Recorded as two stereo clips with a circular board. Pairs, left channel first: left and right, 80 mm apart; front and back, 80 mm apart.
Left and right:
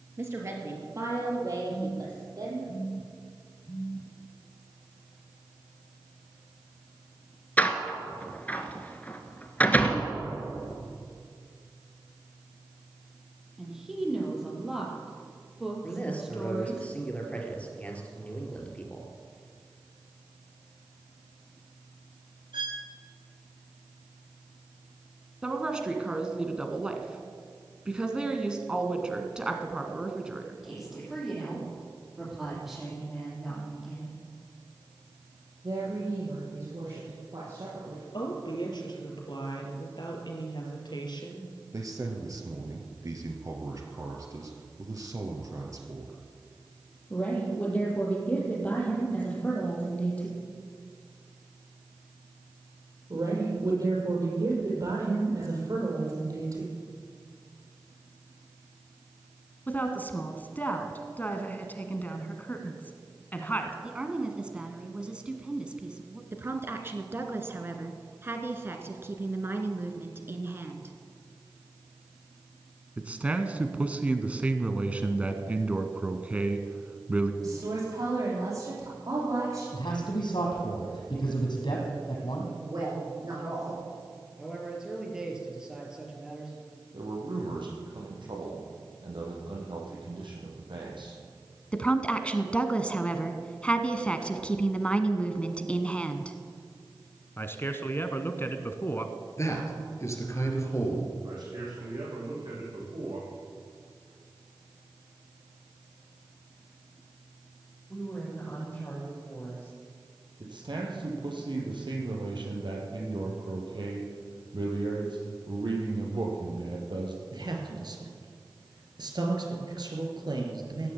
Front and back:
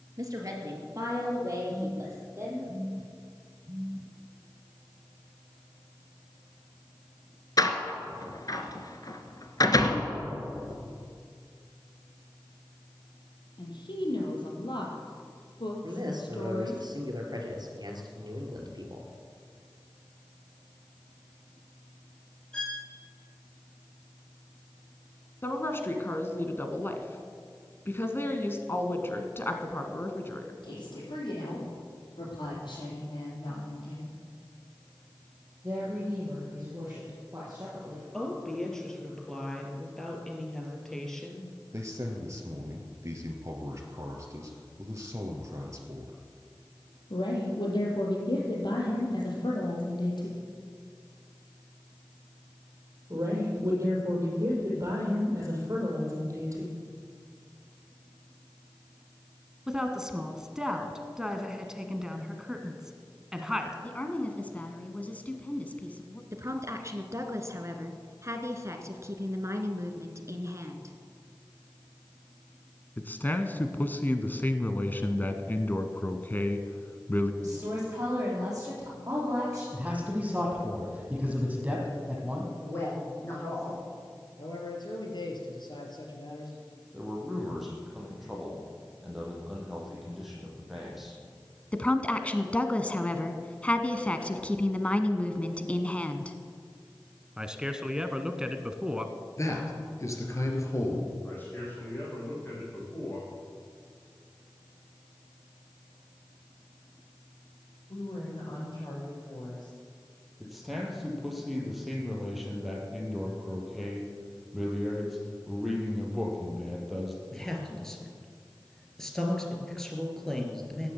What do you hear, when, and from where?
0.2 s a woman speaking: 145° right, 3.5 m; by 2.7 s 120° right, 7 m
1.7 s a phone buzzing: 135° left, 3.5 m
7.6 s a door slam: 25° left, 1.4 m
13.6 s a woman speaking: 5° right, 4 m
15.8 s a man speaking: 160° left, 2.5 m
22.5 s a violin: 80° right, 3 m
25.4 s a woman speaking: 20° right, 1.6 m
30.6 s a woman speaking: 5° right, 7 m
35.6 s a woman speaking: 115° right, 5.5 m
38.1 s a woman speaking: 85° left, 3.5 m
41.7 s a man speaking: 130° right, 2.5 m
47.1 s a woman speaking: 20° left, 4 m
53.1 s a woman speaking: 130° right, 5.5 m
59.7 s a woman speaking: 110° left, 1.5 m
63.8 s a woman speaking: 35° right, 1.4 m
66.3 s a woman speaking: 140° right, 1.7 m
73.0 s a man speaking: 35° right, 1.2 m
77.4 s a woman speaking: 125° right, 6 m
79.7 s a man speaking: 105° left, 5 m
82.5 s a woman speaking: 55° right, 8.5 m
84.4 s a man speaking: 10° right, 3.5 m
86.9 s a man speaking: 95° right, 5 m
91.7 s a woman speaking: 40° left, 1.0 m
97.4 s a man speaking: 110° left, 1.2 m
99.4 s a man speaking: 45° left, 3.5 m
101.2 s a man speaking: 65° right, 6.5 m
107.9 s a woman speaking: 25° left, 8.5 m
110.4 s a man speaking: 90° right, 4 m
117.3 s a man speaking: 85° right, 3 m